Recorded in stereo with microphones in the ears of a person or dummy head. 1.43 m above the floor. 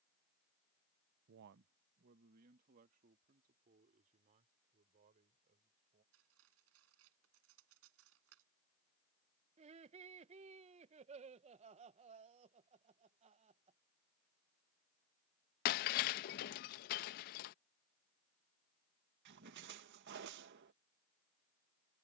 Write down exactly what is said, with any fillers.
one. Whether the intellectual principle is united to a body as its form.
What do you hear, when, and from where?
1.3 s a man speaking: 60° right (ahead or behind); by 6.0 s 35° right (ahead or behind)
6.1 s cutlery clinking: 85° right
9.6 s laughter: 40° right (ahead or behind)
15.7 s breaking glass: 45° left (ahead or behind)
19.2 s a splash: 55° right (ahead or behind)